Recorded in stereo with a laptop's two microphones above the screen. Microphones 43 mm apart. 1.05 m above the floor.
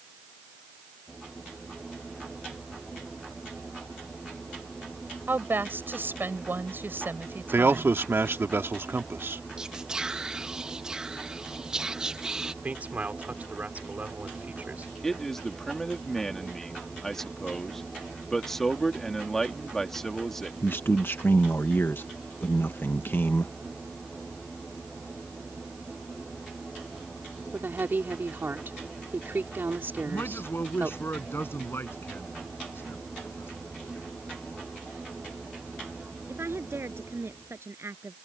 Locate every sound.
5.3 s a woman speaking: 55° right (ahead or behind)
7.5 s a man speaking: 65° right (ahead or behind)
9.6 s whispering: 20° right (ahead or behind)
12.6 s a man speaking: 40° right (ahead or behind)
15.0 s a man speaking: 10° left (ahead or behind)
20.6 s a man speaking: 55° left (ahead or behind)
27.5 s a woman speaking: 55° right (ahead or behind)
30.1 s a man speaking: 65° left (ahead or behind)
36.3 s a woman speaking: 75° right (ahead or behind)